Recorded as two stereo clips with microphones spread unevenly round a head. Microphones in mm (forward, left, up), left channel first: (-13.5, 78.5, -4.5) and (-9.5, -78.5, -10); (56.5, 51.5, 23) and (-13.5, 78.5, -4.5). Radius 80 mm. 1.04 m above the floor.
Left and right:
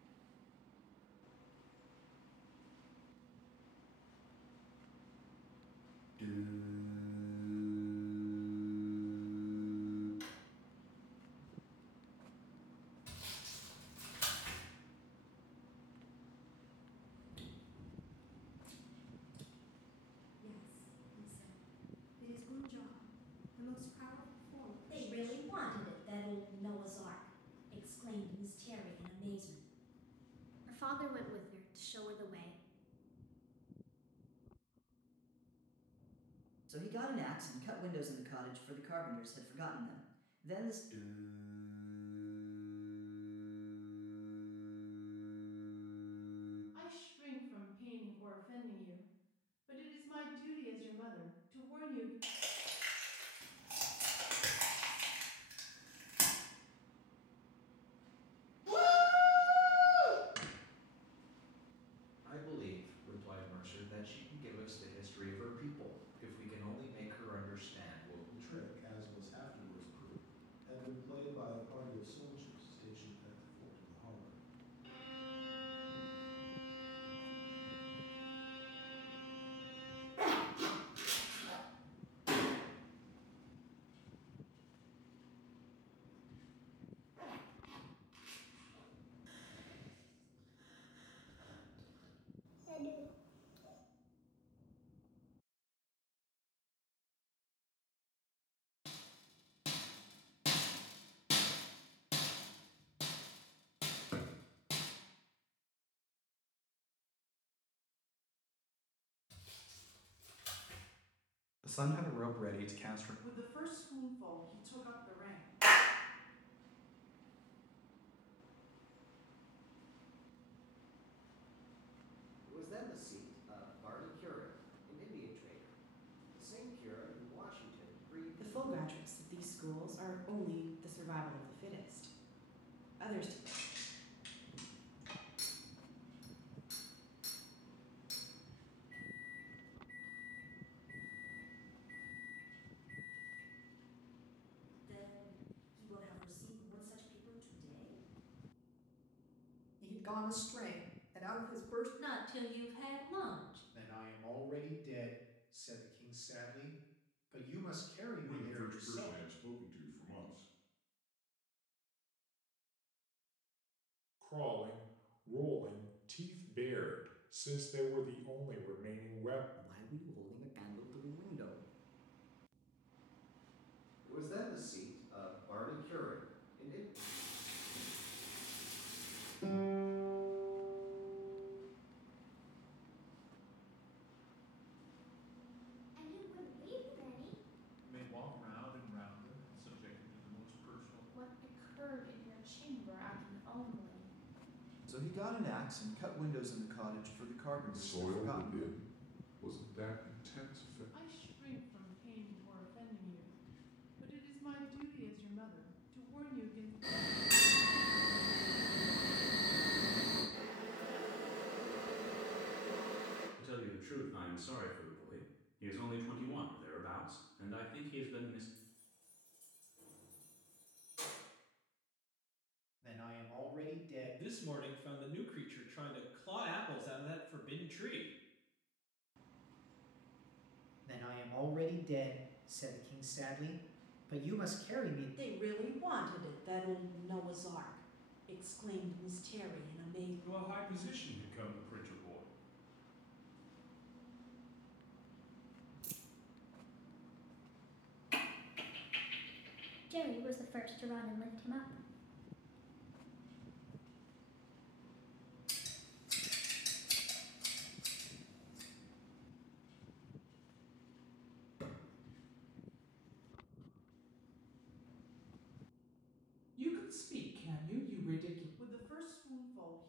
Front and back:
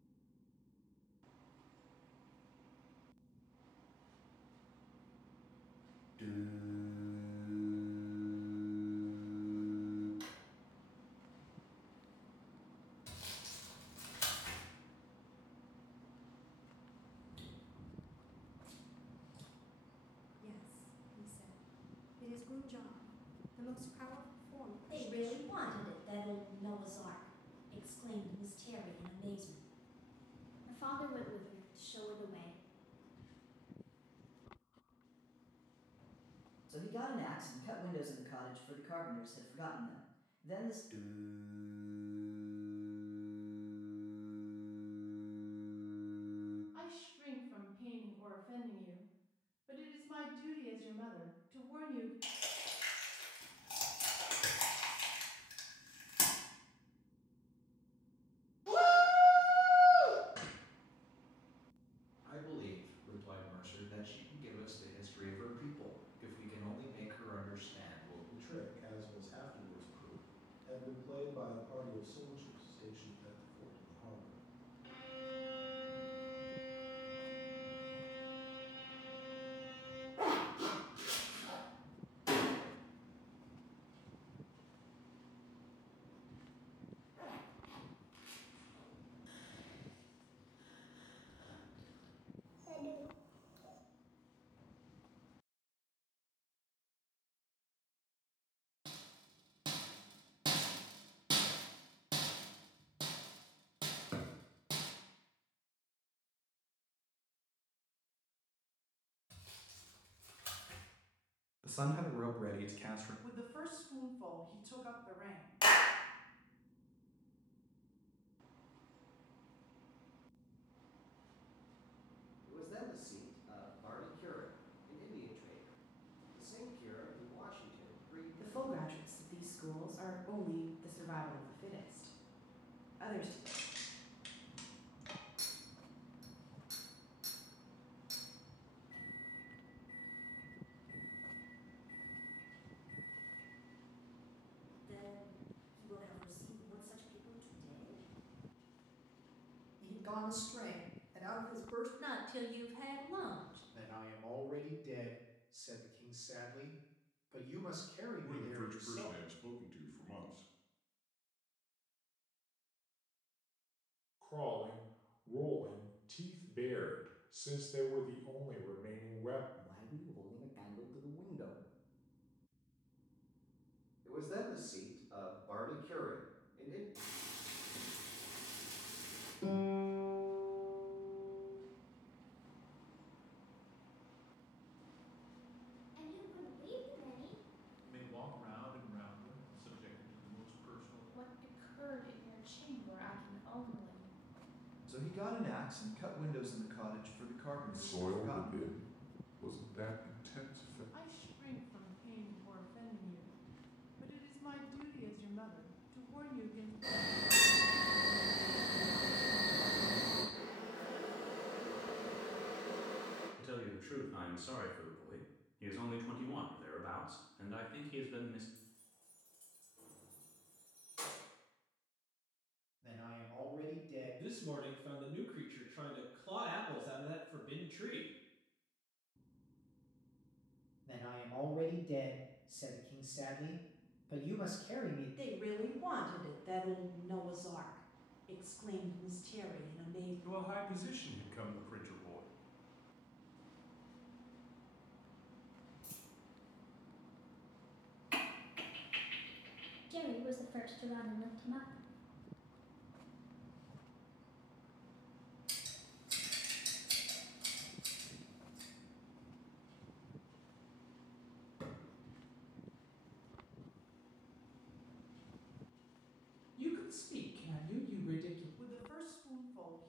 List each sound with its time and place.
6.2 s singing: 35° left, 2 m
10.2 s a drawer: 135° left, 1.0 m
13.1 s sawing: 15° left, 1.2 m
17.1 s chewing: 170° right, 0.9 m
20.4 s a woman speaking: 70° left, 1.2 m
24.9 s a woman speaking: 15° left, 1.9 m
30.7 s a woman speaking: 55° right, 0.5 m
36.7 s a man speaking: 90° right, 0.8 m
40.9 s singing: 85° left, 1.0 m
46.7 s a woman speaking: 85° left, 1.8 m
52.2 s crushing: 15° right, 1.0 m
58.7 s a shout: 55° left, 2 m
60.4 s snoring: 95° right, 0.6 m
62.2 s a man speaking: 40° left, 1.9 m
68.3 s a man speaking: 75° left, 1.5 m
74.8 s a violin: 35° left, 2 m
80.2 s a zipper: 130° right, 0.8 m
82.3 s a door slam: 25° left, 1.4 m
87.2 s a zipper: 5° right, 0.7 m
89.3 s whispering: 40° right, 0.6 m
92.5 s a child speaking: 110° left, 0.9 m
98.8 s a rattle: 130° left, 0.5 m
104.1 s a thud: 100° left, 1.0 m
109.3 s sawing: 90° left, 1.6 m
111.6 s a man speaking: 175° left, 0.6 m
113.2 s a woman speaking: 95° left, 1.7 m
115.6 s a clap: 5° left, 0.9 m
122.5 s a man speaking: 40° right, 0.7 m
128.4 s a woman speaking: 110° right, 0.7 m
133.4 s crushing: 75° left, 1.1 m
135.4 s a clink: 110° left, 1.2 m
138.9 s a microwave: 10° left, 1.1 m
144.9 s a woman speaking: 55° left, 1.9 m
149.8 s a woman speaking: 165° left, 1.0 m
152.0 s a woman speaking: 100° left, 1.1 m
153.7 s a man speaking: 120° left, 1.9 m
158.2 s a man speaking: 75° left, 1.0 m
164.2 s a man speaking: 125° right, 0.7 m
169.6 s a man speaking: 100° right, 0.5 m
174.1 s a man speaking: 105° left, 1.8 m
176.9 s boiling: 105° left, 1.6 m
179.4 s a guitar: 10° left, 1.7 m
185.9 s a woman speaking: straight ahead, 1.9 m
187.9 s a man speaking: 145° left, 0.8 m
191.1 s a woman speaking: 20° right, 1.3 m
194.9 s a man speaking: 150° right, 0.5 m
197.7 s a man speaking: 50° left, 0.9 m
200.9 s a woman speaking: 45° left, 0.6 m
206.8 s a bell: 120° left, 1.4 m
210.3 s boiling: 80° right, 0.8 m
213.4 s a man speaking: 60° left, 1.2 m
218.6 s keys jangling: 55° left, 2 m
222.8 s a man speaking: 175° left, 1.3 m
224.2 s a man speaking: 165° left, 0.8 m
230.9 s a man speaking: 80° right, 0.7 m
235.2 s a woman speaking: 140° right, 0.8 m
240.2 s a man speaking: 50° left, 0.9 m
245.8 s a dropped coin: 75° right, 0.5 m
248.1 s a crack: 80° left, 2.5 m
249.9 s a woman speaking: 170° right, 0.7 m
255.5 s scissors: 160° left, 0.8 m
261.6 s a thud: 130° left, 2.5 m
266.6 s a woman speaking: 20° right, 1.4 m
268.6 s a woman speaking: 70° left, 1.7 m